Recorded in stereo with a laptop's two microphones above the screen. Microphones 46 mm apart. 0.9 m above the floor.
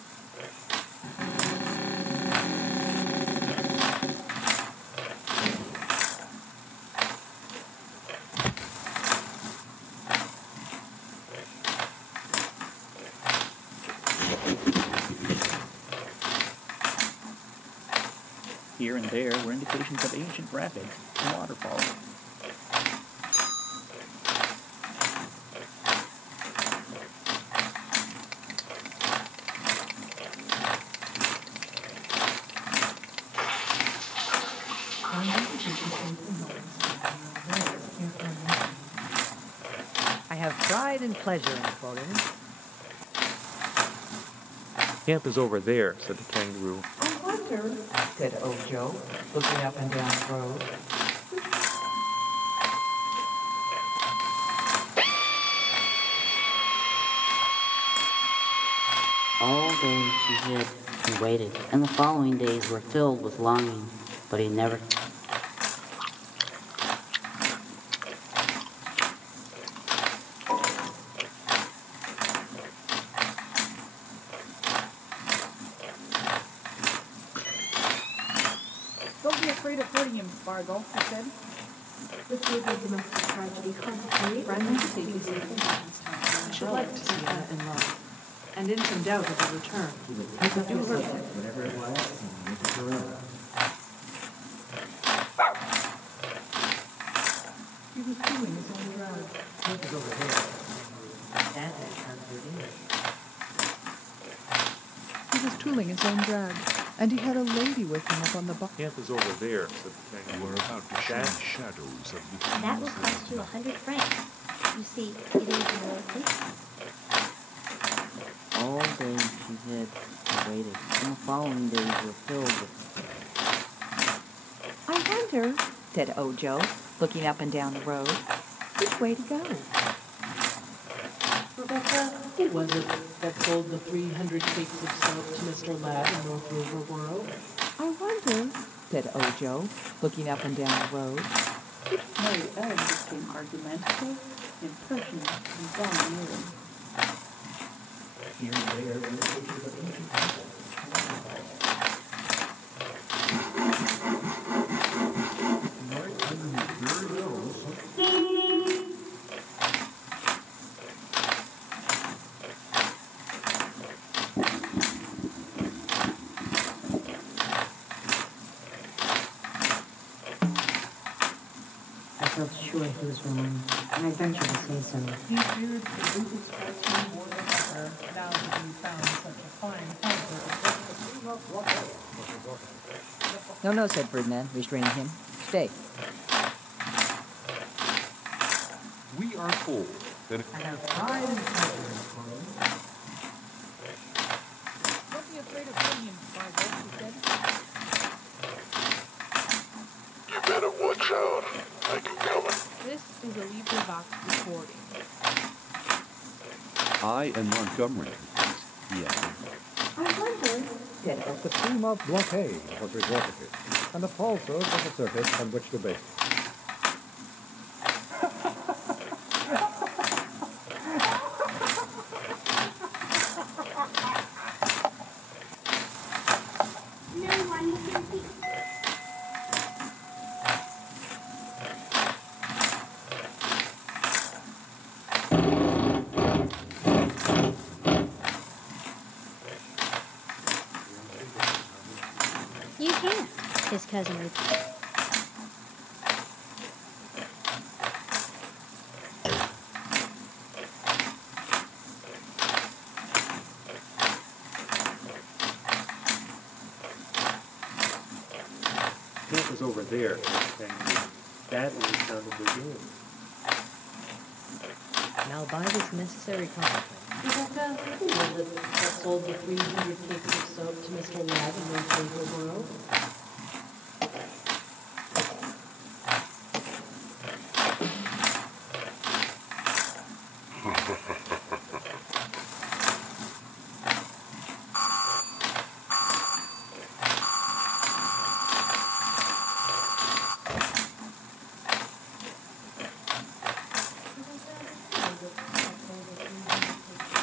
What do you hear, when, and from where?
1.0 s a cupboard door: 55° left (ahead or behind), 3.5 m
5.4 s an explosion: 5° right (ahead or behind), 5.5 m
8.3 s tearing paper: 40° left (ahead or behind), 0.8 m
13.9 s tape being pulled: 50° left (ahead or behind), 7 m
18.8 s a man speaking: 35° left (ahead or behind), 1.2 m
23.3 s a bell: 40° right (ahead or behind), 2.0 m
28.1 s a finger snap: 20° right (ahead or behind), 3 m
33.3 s dripping: 20° left (ahead or behind), 1.5 m
35.1 s a woman speaking: 15° left (ahead or behind), 5 m
40.3 s a man speaking: 30° right (ahead or behind), 0.6 m
45.1 s a man speaking: 35° right (ahead or behind), 0.5 m
47.0 s a woman speaking: 50° left (ahead or behind), 5 m
51.6 s a violin: 45° left (ahead or behind), 1.3 m
55.0 s a drill: 30° left (ahead or behind), 1.7 m
59.4 s a man speaking: 15° left (ahead or behind), 2.0 m
64.9 s chewing: 10° left (ahead or behind), 1.0 m
70.5 s a piano: 10° left (ahead or behind), 6.5 m
77.3 s a camera shutter: 50° left (ahead or behind), 2.5 m
79.2 s a man speaking: 70° left (ahead or behind), 1.7 m
82.3 s a woman speaking: 35° left (ahead or behind), 9.5 m
84.5 s a woman speaking: 35° left (ahead or behind), 2.5 m
86.5 s a woman speaking: centre (ahead or behind), 2.5 m
90.0 s a man speaking: 70° left (ahead or behind), 9 m
95.4 s a dog barking: 65° left (ahead or behind), 2.5 m
98.0 s a woman speaking: 70° left (ahead or behind), 7 m
99.7 s a man speaking: 10° left (ahead or behind), 9.5 m
105.3 s a woman speaking: centre (ahead or behind), 0.5 m
108.8 s a man speaking: 25° right (ahead or behind), 0.9 m
110.3 s a man speaking: 10° left (ahead or behind), 1.2 m
112.6 s a woman speaking: 30° right (ahead or behind), 1.7 m
115.3 s a splash: 50° left (ahead or behind), 5 m
118.5 s a man speaking: 50° right (ahead or behind), 0.7 m
122.8 s a door slam: 60° left (ahead or behind), 9 m
124.9 s a woman speaking: 50° right (ahead or behind), 0.9 m
131.6 s a woman speaking: 40° right (ahead or behind), 3 m
137.8 s a woman speaking: 15° left (ahead or behind), 0.5 m
142.2 s a woman speaking: 25° left (ahead or behind), 1.8 m
148.4 s a man speaking: 15° left (ahead or behind), 6 m
153.3 s sawing: 55° right (ahead or behind), 1.7 m
155.8 s a man speaking: 65° left (ahead or behind), 7.5 m
158.0 s a car horn: 55° left (ahead or behind), 7.5 m
164.4 s tapping: 80° left, 2.5 m
170.4 s a snare drum: 10° right (ahead or behind), 0.7 m
172.2 s a woman speaking: 40° left (ahead or behind), 3 m
175.3 s a woman speaking: 80° left, 6 m
180.9 s a man speaking: 40° left (ahead or behind), 3.5 m
183.6 s a man speaking: 25° right (ahead or behind), 0.6 m
189.1 s a man speaking: 10° left (ahead or behind), 1.6 m
190.5 s a man speaking: 35° right (ahead or behind), 8.5 m
195.1 s a man speaking: 10° left (ahead or behind), 1.1 m
200.3 s laughter: 20° left (ahead or behind), 0.6 m
202.8 s a woman speaking: 20° left (ahead or behind), 0.8 m
207.0 s a man speaking: 25° right (ahead or behind), 1.0 m
210.0 s a woman speaking: 70° left (ahead or behind), 3.5 m
211.4 s a man speaking: 50° left (ahead or behind), 0.7 m
218.1 s laughter: 75° right (ahead or behind), 1.6 m
224.6 s an alarm clock: 75° right (ahead or behind), 1.0 m
227.1 s a child speaking: 30° right (ahead or behind), 1.8 m
228.4 s a clink: 90° left, 6 m
235.3 s a drill: 40° left (ahead or behind), 0.6 m
240.8 s a man speaking: 30° left (ahead or behind), 3.5 m
242.8 s a woman speaking: 15° left (ahead or behind), 0.6 m
244.5 s a cowbell: 35° left (ahead or behind), 3 m
249.2 s a clunk: 15° left (ahead or behind), 0.5 m
253.2 s tapping: 65° right (ahead or behind), 1.6 m
259.3 s a man speaking: 30° left (ahead or behind), 2 m
265.2 s a man speaking: 5° left (ahead or behind), 0.9 m
267.2 s a woman speaking: 30° right (ahead or behind), 3.5 m
274.0 s an alarm: 5° left (ahead or behind), 5 m
277.8 s a snare drum: 35° left (ahead or behind), 1.3 m
280.5 s laughter: 25° right (ahead or behind), 1.6 m
284.7 s a doorbell: 55° left (ahead or behind), 2 m
290.5 s a gunshot: 10° left (ahead or behind), 1.4 m
294.1 s a woman speaking: 50° left (ahead or behind), 7 m